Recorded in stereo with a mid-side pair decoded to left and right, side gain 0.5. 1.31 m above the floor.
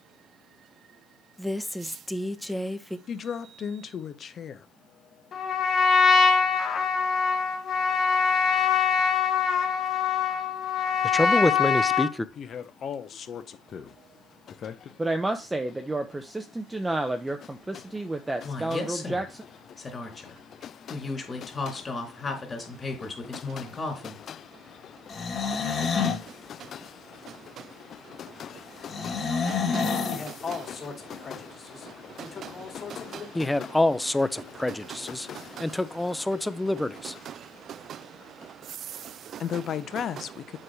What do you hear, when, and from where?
1.4 s a woman speaking: 5° left, 0.9 m
3.1 s a woman speaking: 50° left, 0.9 m
5.3 s a trumpet: 50° left, 3 m
11.0 s a man speaking: 10° left, 0.7 m
12.3 s a man speaking: 50° left, 0.9 m
13.7 s a man speaking: 50° left, 0.6 m
15.0 s a woman speaking: 15° right, 0.7 m
18.4 s a woman speaking: 30° left, 3 m
25.1 s snoring: 45° left, 2.0 m
30.1 s a man speaking: 35° left, 2.5 m
33.4 s a man speaking: 10° left, 0.5 m
39.4 s a woman speaking: 55° left, 0.6 m